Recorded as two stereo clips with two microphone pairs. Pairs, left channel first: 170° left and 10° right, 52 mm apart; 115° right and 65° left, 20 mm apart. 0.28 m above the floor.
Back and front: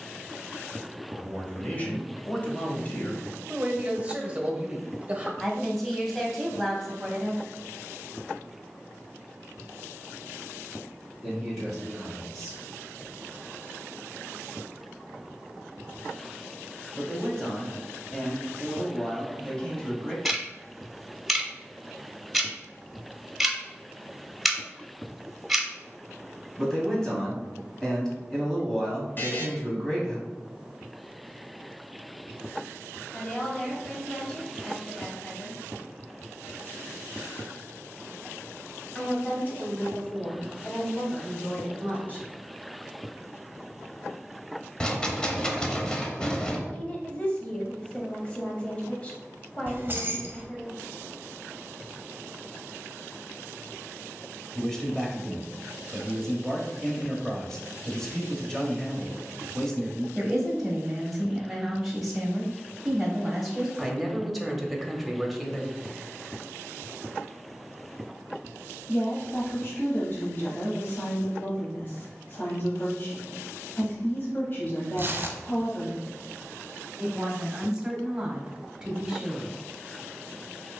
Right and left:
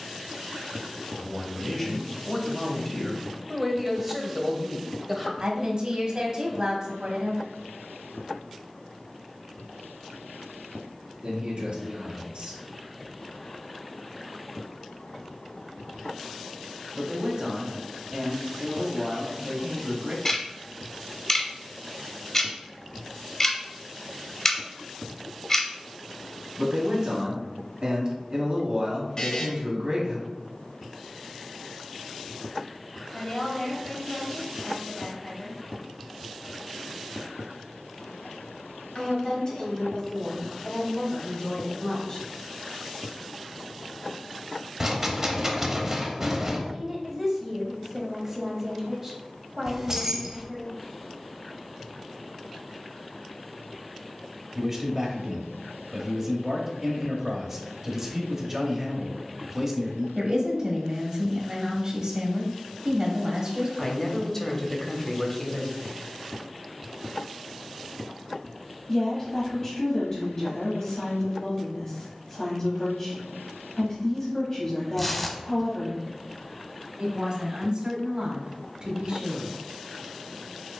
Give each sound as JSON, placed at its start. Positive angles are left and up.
{"t": 1.2, "sound": "a man speaking", "azimuth_deg": -175, "distance_m": 1.1}
{"t": 3.5, "sound": "a man speaking", "azimuth_deg": -5, "distance_m": 1.0}
{"t": 5.4, "sound": "a woman speaking", "azimuth_deg": 85, "distance_m": 1.3}
{"t": 11.2, "sound": "a man speaking", "azimuth_deg": 80, "distance_m": 2.0}
{"t": 16.9, "sound": "a man speaking", "azimuth_deg": 105, "distance_m": 1.3}
{"t": 20.2, "sound": "ticking", "azimuth_deg": -100, "distance_m": 0.8}
{"t": 26.6, "sound": "a man speaking", "azimuth_deg": 95, "distance_m": 1.9}
{"t": 29.2, "sound": "a buzzer", "azimuth_deg": -160, "distance_m": 1.5}
{"t": 33.1, "sound": "a woman speaking", "azimuth_deg": -165, "distance_m": 1.2}
{"t": 39.0, "sound": "a woman speaking", "azimuth_deg": -140, "distance_m": 2.0}
{"t": 44.8, "sound": "a rattle", "azimuth_deg": 115, "distance_m": 0.7}
{"t": 46.7, "sound": "a woman speaking", "azimuth_deg": 125, "distance_m": 1.1}
{"t": 49.7, "sound": "keys jangling", "azimuth_deg": 5, "distance_m": 0.8}
{"t": 54.5, "sound": "a man speaking", "azimuth_deg": 110, "distance_m": 1.0}
{"t": 60.1, "sound": "a woman speaking", "azimuth_deg": 75, "distance_m": 1.3}
{"t": 63.8, "sound": "a man speaking", "azimuth_deg": -105, "distance_m": 0.9}
{"t": 68.9, "sound": "a woman speaking", "azimuth_deg": -165, "distance_m": 1.3}
{"t": 75.0, "sound": "tearing paper", "azimuth_deg": -40, "distance_m": 0.7}
{"t": 77.0, "sound": "a woman speaking", "azimuth_deg": 60, "distance_m": 1.3}